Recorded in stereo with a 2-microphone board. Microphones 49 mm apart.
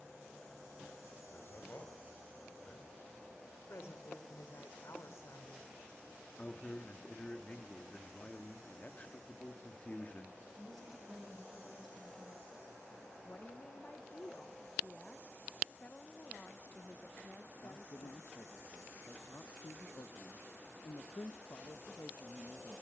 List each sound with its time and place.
1.3 s a man speaking: 45° left (ahead or behind), 5.5 m
3.7 s a woman speaking: 65° left (ahead or behind), 3 m
6.4 s a man speaking: 30° left (ahead or behind), 2 m
10.6 s a woman speaking: 5° left (ahead or behind), 5 m
13.2 s a woman speaking: 30° left (ahead or behind), 0.9 m
17.6 s a man speaking: 65° left (ahead or behind), 0.6 m